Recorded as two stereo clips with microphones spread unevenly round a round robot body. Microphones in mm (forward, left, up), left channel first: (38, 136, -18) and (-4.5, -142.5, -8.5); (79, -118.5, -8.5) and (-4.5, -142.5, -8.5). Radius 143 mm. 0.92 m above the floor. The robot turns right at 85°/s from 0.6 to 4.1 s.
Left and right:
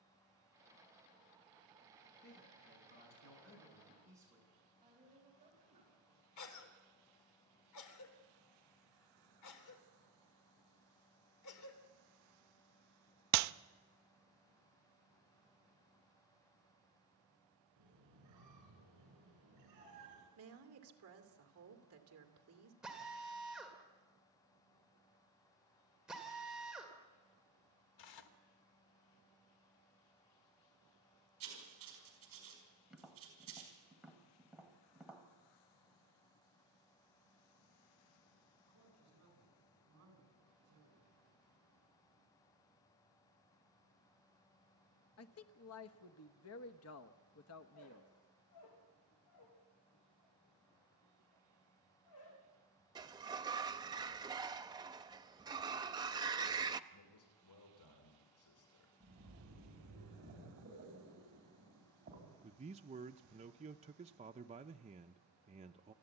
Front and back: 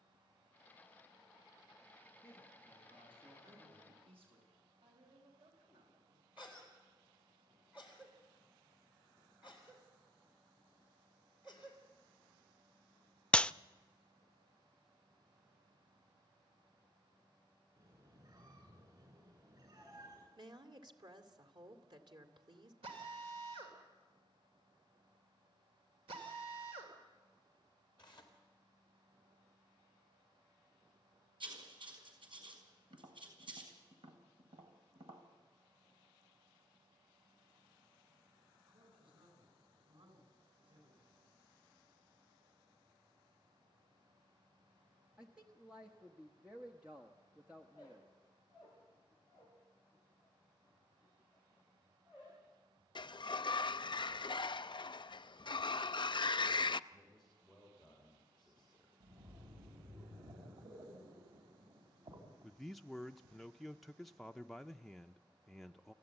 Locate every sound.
2.2 s a man speaking: 20° left, 8 m; by 4.5 s straight behind, 8 m
4.8 s a woman speaking: 170° right, 4.5 m
6.4 s a cough: 110° left, 3.5 m
13.3 s a clap: 65° right, 0.5 m
17.8 s a squeak: 125° right, 9 m
20.4 s a woman speaking: 140° right, 2.5 m
22.8 s a drill: 175° left, 2.5 m
28.0 s tearing paper: 95° left, 1.5 m
31.4 s writing: 140° right, 5 m
32.9 s tapping: 175° left, 2.0 m
38.7 s a man speaking: 140° right, 7 m
45.2 s a man speaking: 115° left, 1.1 m
47.7 s a squeak: 110° left, 8 m
53.0 s a sliding door: 20° right, 0.6 m
56.9 s a man speaking: 105° left, 3 m
59.0 s a splash: 160° right, 4.5 m
62.4 s a man speaking: 70° right, 0.5 m